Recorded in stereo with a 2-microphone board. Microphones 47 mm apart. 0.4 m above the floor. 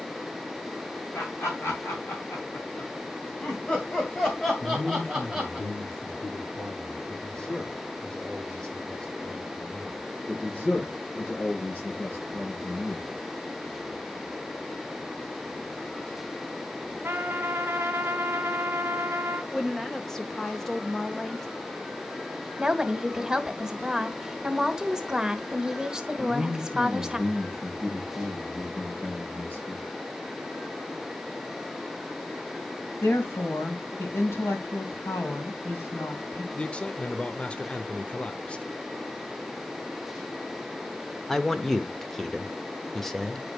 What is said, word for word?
The dessert is always the best part of the meal. Wouldn't that have surprised old Marlanx? Nobody who could help it was abroad, and Walter was glad when he reached the door of his father's house. Therefore, the intellectual power is not... The excitement about Master Anthony collapsed. I want you to keep him, he said.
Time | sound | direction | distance
1.1 | laughter | 65° left (ahead or behind) | 3.5 m
4.6 | a man speaking | 60° left (ahead or behind) | 7 m
7.1 | a man speaking | 15° left (ahead or behind) | 4 m
10.3 | a man speaking | 45° left (ahead or behind) | 7 m
17.0 | a trumpet | 50° right (ahead or behind) | 1.2 m
19.5 | a woman speaking | 10° left (ahead or behind) | 0.8 m
22.6 | a woman speaking | 10° right (ahead or behind) | 1.6 m
26.2 | a man speaking | 50° left (ahead or behind) | 7 m
33.0 | a woman speaking | 60° left (ahead or behind) | 2.5 m
36.5 | a man speaking | 25° left (ahead or behind) | 0.9 m
41.3 | a man speaking | 10° left (ahead or behind) | 0.8 m